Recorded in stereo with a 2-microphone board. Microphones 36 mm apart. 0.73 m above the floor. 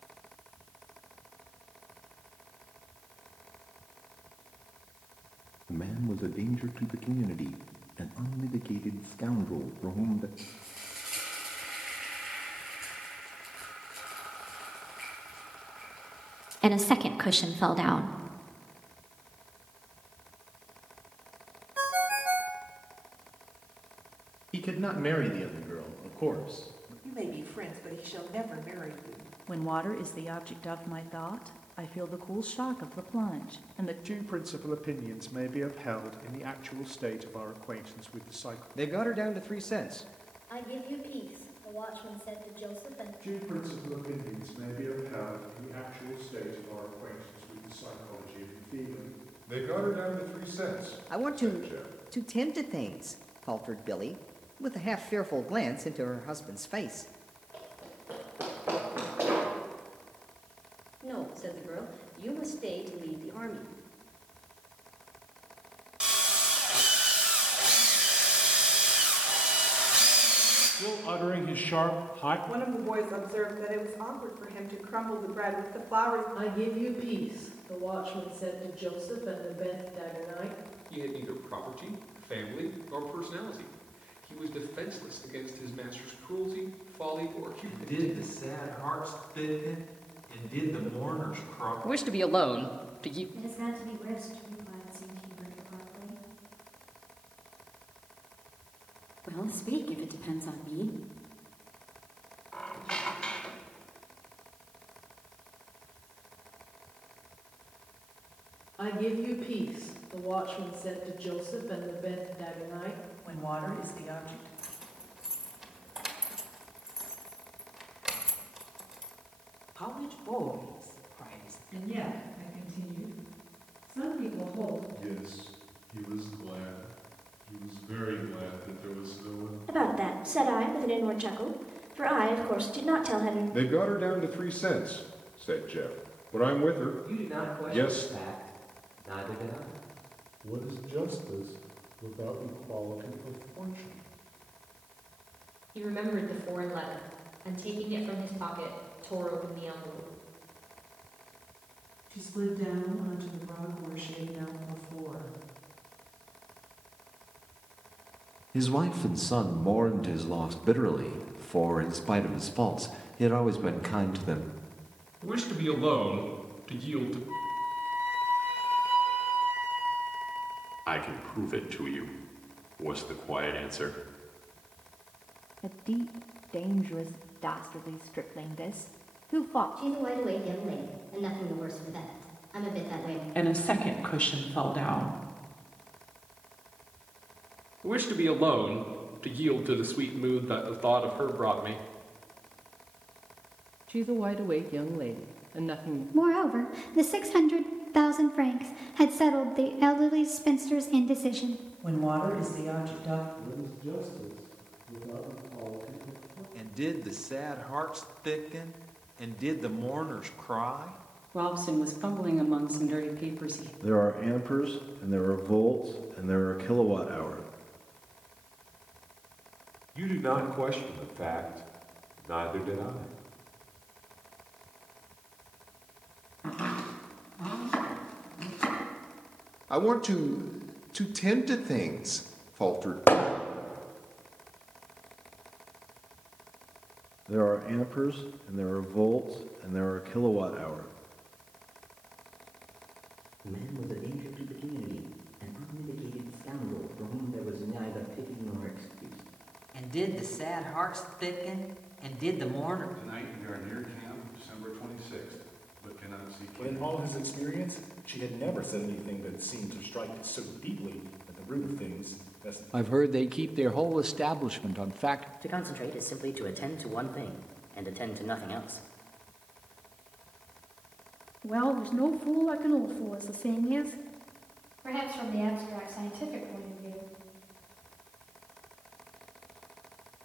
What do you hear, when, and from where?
5.7 s a man speaking: 50° left (ahead or behind), 0.7 m
10.4 s frying: 10° right (ahead or behind), 4.5 m
16.6 s a woman speaking: 5° left (ahead or behind), 0.8 m
21.8 s a ringtone: 45° right (ahead or behind), 0.9 m
24.5 s a man speaking: 20° left (ahead or behind), 1.3 m
27.0 s a woman speaking: 60° right (ahead or behind), 2 m
29.5 s a woman speaking: 35° left (ahead or behind), 0.7 m
34.0 s a man speaking: 10° right (ahead or behind), 1.0 m
38.8 s a man speaking: 20° left (ahead or behind), 0.7 m
40.5 s a woman speaking: 65° left (ahead or behind), 2.5 m
43.2 s a man speaking: 75° right (ahead or behind), 9 m
49.5 s a man speaking: 70° right (ahead or behind), 3.5 m
51.1 s a man speaking: 10° left (ahead or behind), 0.5 m
57.5 s running footsteps: 75° right (ahead or behind), 8.5 m; by 59.5 s 80° right, 8 m
61.0 s a woman speaking: centre (ahead or behind), 2 m
66.0 s a drill: 25° right (ahead or behind), 3 m
70.8 s a man speaking: 55° left (ahead or behind), 1.2 m
72.5 s a woman speaking: 70° right (ahead or behind), 2.5 m
76.3 s a woman speaking: 10° right (ahead or behind), 2.5 m
80.9 s a man speaking: 35° right (ahead or behind), 2.5 m
87.7 s a man speaking: 35° left (ahead or behind), 4.5 m
91.8 s a man speaking: 20° left (ahead or behind), 1.0 m
93.3 s a woman speaking: 75° right (ahead or behind), 7.5 m
99.3 s a woman speaking: 65° left (ahead or behind), 1.8 m
102.5 s a squeak: 25° left (ahead or behind), 1.6 m
108.8 s a woman speaking: 20° left (ahead or behind), 2.5 m
113.2 s a woman speaking: 60° left (ahead or behind), 4 m
114.6 s keys jangling: 15° right (ahead or behind), 1.6 m
119.8 s a woman speaking: 30° left (ahead or behind), 2.5 m
121.7 s a woman speaking: 35° right (ahead or behind), 8 m
125.0 s a man speaking: 45° right (ahead or behind), 7.5 m
129.7 s a woman speaking: 35° right (ahead or behind), 2.5 m
133.5 s a man speaking: 40° left (ahead or behind), 1.0 m
137.1 s a man speaking: 30° right (ahead or behind), 2.5 m
140.4 s a man speaking: 75° right (ahead or behind), 3 m
145.8 s a woman speaking: 55° right (ahead or behind), 3 m
152.1 s a woman speaking: 75° right (ahead or behind), 5.5 m
158.5 s a man speaking: 10° left (ahead or behind), 1.0 m
165.2 s a man speaking: 15° right (ahead or behind), 3 m
167.3 s a flute: 80° right, 3.5 m
170.9 s a man speaking: 20° left (ahead or behind), 1.8 m
175.6 s a woman speaking: 50° left (ahead or behind), 0.6 m
179.8 s a woman speaking: 25° right (ahead or behind), 3 m
183.3 s a woman speaking: 40° left (ahead or behind), 2 m
187.8 s a man speaking: 65° right (ahead or behind), 1.6 m
193.9 s a woman speaking: 45° right (ahead or behind), 0.7 m
196.1 s a woman speaking: centre (ahead or behind), 0.7 m
201.8 s a woman speaking: 20° right (ahead or behind), 3 m
203.4 s a man speaking: 80° right, 5 m
206.6 s a man speaking: 15° right (ahead or behind), 0.8 m
211.3 s a woman speaking: 40° right (ahead or behind), 1.7 m
213.8 s a man speaking: 20° left (ahead or behind), 0.8 m
219.9 s a man speaking: 45° right (ahead or behind), 1.9 m
226.4 s chopping: 25° left (ahead or behind), 4 m
229.7 s a man speaking: centre (ahead or behind), 1.0 m
233.1 s hammering: 90° left, 1.6 m
237.3 s a man speaking: 5° left (ahead or behind), 0.6 m
243.4 s a man speaking: 60° right (ahead or behind), 2 m
249.7 s a man speaking: 20° left (ahead or behind), 1.7 m
253.0 s a man speaking: 40° right (ahead or behind), 5 m
256.6 s a man speaking: 60° left (ahead or behind), 2 m
262.7 s a man speaking: 15° right (ahead or behind), 0.5 m
265.4 s a man speaking: 75° left (ahead or behind), 1.3 m
271.4 s a woman speaking: 40° left (ahead or behind), 1.0 m
274.8 s a woman speaking: 50° right (ahead or behind), 5 m